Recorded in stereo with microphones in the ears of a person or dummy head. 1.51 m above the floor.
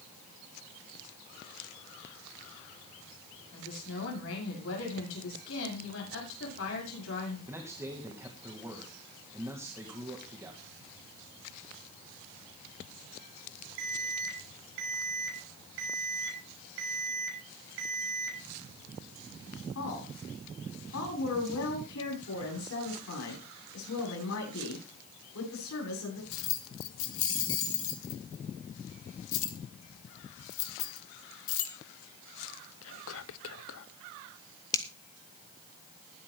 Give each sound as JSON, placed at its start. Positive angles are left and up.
{"t": 3.5, "sound": "a woman speaking", "side_deg": 75, "distance_m": 10.0}
{"t": 7.5, "sound": "a man speaking", "side_deg": -15, "distance_m": 2.0}
{"t": 13.8, "sound": "an alarm", "side_deg": -75, "distance_m": 6.5}
{"t": 19.8, "sound": "a woman speaking", "side_deg": 85, "distance_m": 10.0}
{"t": 26.3, "sound": "keys jangling", "side_deg": 70, "distance_m": 1.2}
{"t": 32.8, "sound": "whispering", "side_deg": 75, "distance_m": 0.9}
{"t": 34.7, "sound": "a finger snap", "side_deg": 20, "distance_m": 1.4}